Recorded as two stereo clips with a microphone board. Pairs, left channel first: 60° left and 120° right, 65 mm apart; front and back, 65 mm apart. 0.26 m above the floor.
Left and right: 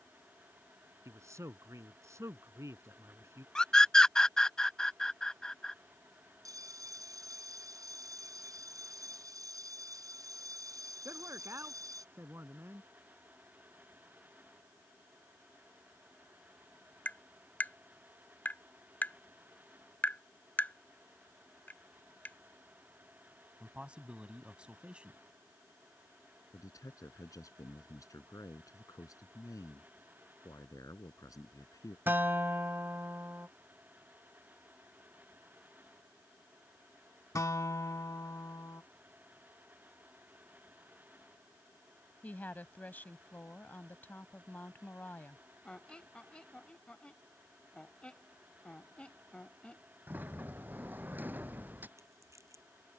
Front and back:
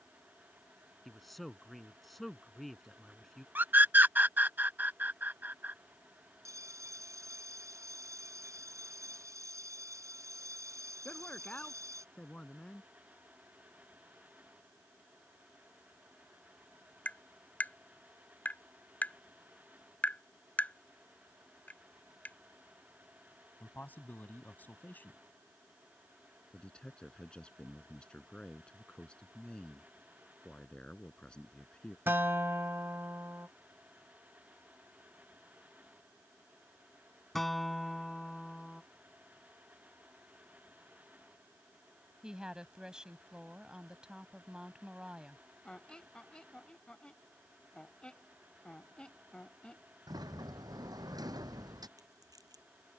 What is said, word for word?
He was so grieved, so grieved at my refusal. Good work, Al, said one of the men. Impossibility of sulfation. The detective had just been with Mister Gray to the coast of Maine. Why there will presently appear. He had a threshing floor on the top of Mount Moriah.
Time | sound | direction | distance
1.1 | a man speaking | 90° right | ?
3.5 | a scream | 135° left | ?
6.5 | a bell | 145° right | ?
11.1 | a man speaking | 75° right | ?
17.1 | tapping | 30° left | ?
23.6 | a man speaking | 55° right | ?
26.5 | a man speaking | 75° left | ?
32.1 | a guitar | 150° right | ?
37.4 | a guitar | 85° left | ?
42.2 | a woman speaking | 105° left | ?
45.6 | a squeak | 35° left | ?
50.1 | a sliding door | straight behind | ?
52.0 | a rattle | 160° right | ?